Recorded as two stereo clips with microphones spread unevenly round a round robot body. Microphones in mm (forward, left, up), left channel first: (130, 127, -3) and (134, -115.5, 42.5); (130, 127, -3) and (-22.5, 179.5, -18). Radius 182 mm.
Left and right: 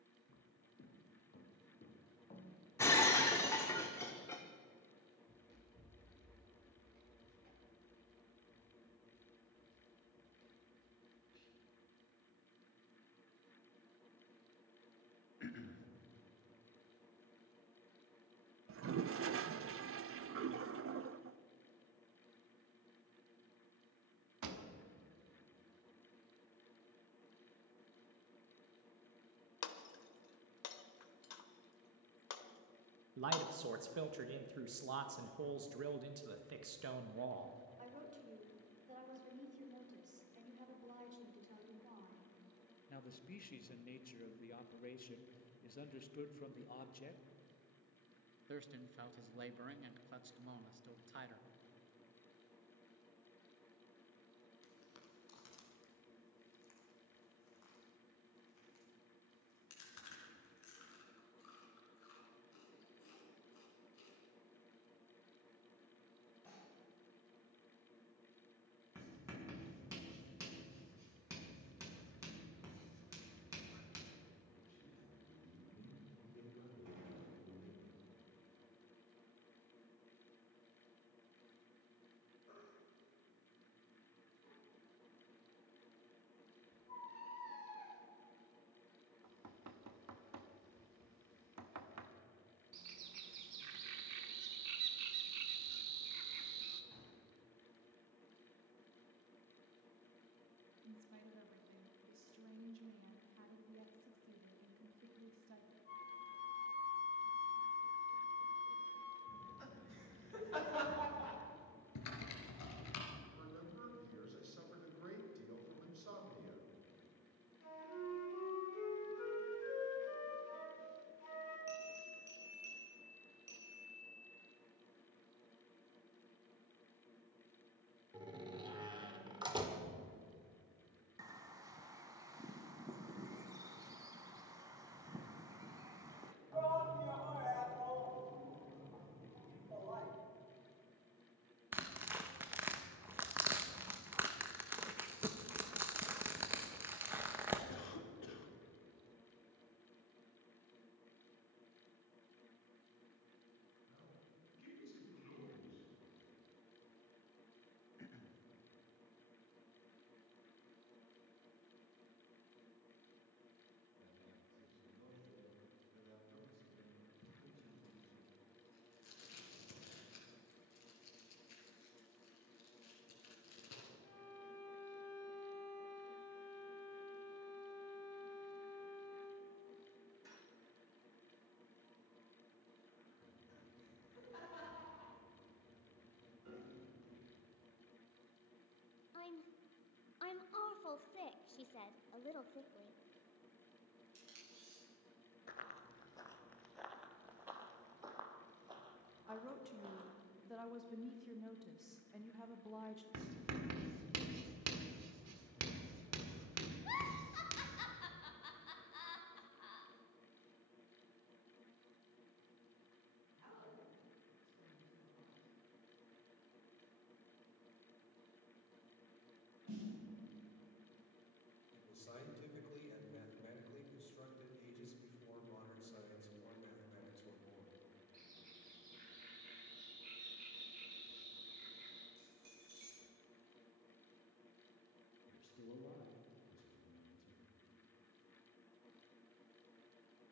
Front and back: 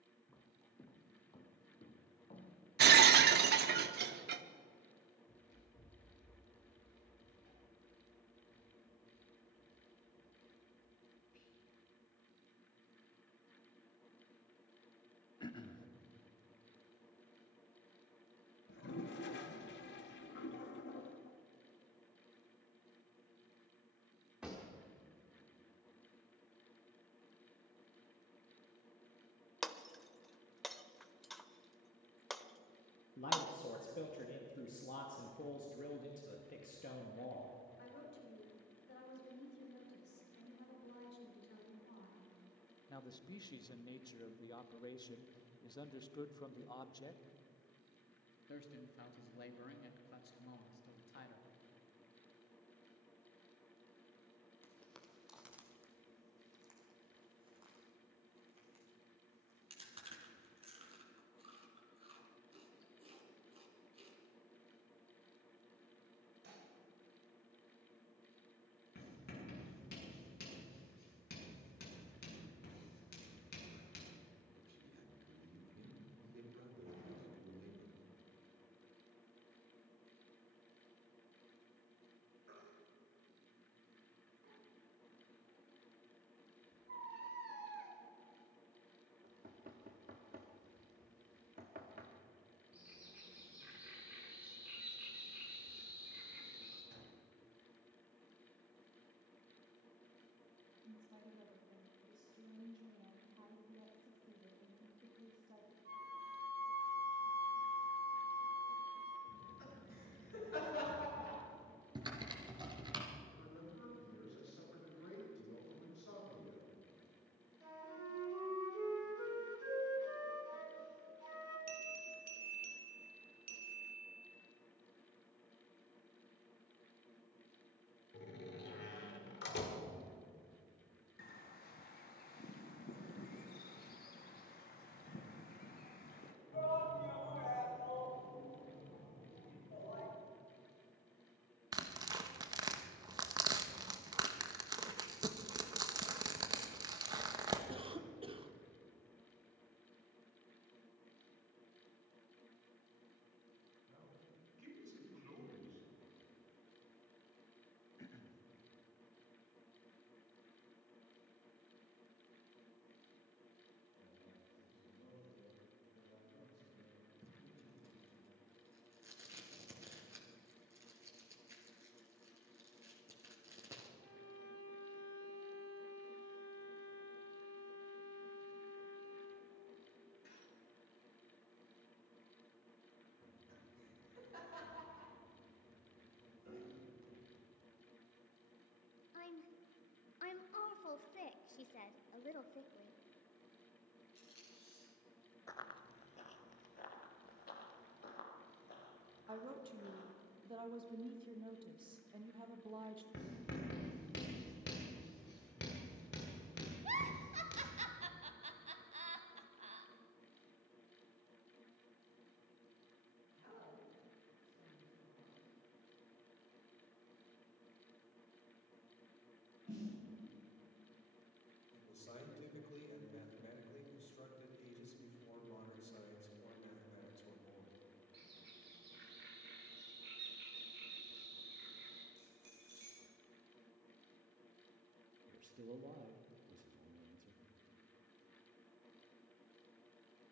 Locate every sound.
0.3 s footsteps: 60° left, 2.5 m; by 3.8 s 10° left, 4.5 m
2.8 s breaking glass: straight behind, 0.5 m
5.3 s running footsteps: 50° right, 6 m; by 10.9 s 30° right, 10 m
11.3 s whispering: 15° left, 4.5 m
15.4 s throat clearing: 45° left, 1.1 m
18.7 s a toilet flushing: 45° right, 0.5 m
24.4 s a pop: 110° right, 1.1 m
29.6 s breaking glass: 70° left, 1.2 m
33.2 s a man speaking: 65° right, 0.9 m
37.8 s a woman speaking: 25° right, 3.5 m
42.9 s a man speaking: 50° left, 1.3 m
48.5 s a man speaking: 45° right, 1.1 m
54.6 s footsteps: 55° left, 2 m; by 60.7 s 115° left, 7 m
59.7 s chewing: 105° left, 3.5 m
66.4 s dishes clattering: 175° left, 3 m
69.0 s writing: 10° right, 7 m
74.5 s a man speaking: 155° left, 2.5 m
76.8 s a gunshot: 125° right, 4.5 m
82.5 s a baby crying: 165° left, 3 m
89.2 s knocking: 135° right, 0.6 m
92.7 s a bird: 115° right, 1.1 m
96.9 s a gunshot: straight behind, 1.7 m
100.8 s a woman speaking: 135° right, 1.2 m
105.8 s a flute: 150° left, 2.5 m
109.3 s laughter: 25° right, 8 m
112.0 s typing on a keyboard: 95° left, 3 m
113.4 s a man speaking: 65° right, 4 m
117.6 s a flute: 95° left, 5.5 m
121.7 s a bell: 175° right, 1.8 m
128.1 s a door slam: 15° right, 2.5 m
131.2 s a bird: 20° right, 1.6 m
136.5 s a shout: 10° right, 6 m
141.7 s tearing paper: 175° left, 0.8 m
147.7 s a cough: 105° left, 1.8 m
153.9 s a man speaking: 120° left, 6.5 m
158.0 s throat clearing: 45° left, 1.0 m
164.0 s a man speaking: 75° right, 7.5 m
167.2 s tape being pulled: 85° left, 4 m
174.0 s a violin: 145° left, 6 m
180.2 s a squeak: 15° right, 8.5 m
183.2 s laughter: 135° left, 8.5 m
186.4 s a piano: 145° right, 4 m
189.1 s a woman speaking: 25° left, 1.0 m
194.2 s tape being pulled: 85° right, 5.5 m
195.5 s running footsteps: 40° left, 1.1 m; by 200.1 s 25° right, 4 m
199.3 s a woman speaking: 165° left, 1.1 m
203.1 s writing: 75° right, 1.8 m
206.8 s a giggle: 115° left, 1.6 m
213.4 s a woman speaking: 135° right, 4.5 m
219.7 s a snare drum: 130° right, 4.5 m
221.7 s a man speaking: 25° left, 4 m
228.1 s a bird: 160° right, 1.6 m
232.2 s keys jangling: 155° right, 3 m
235.3 s a man speaking: 125° left, 1.1 m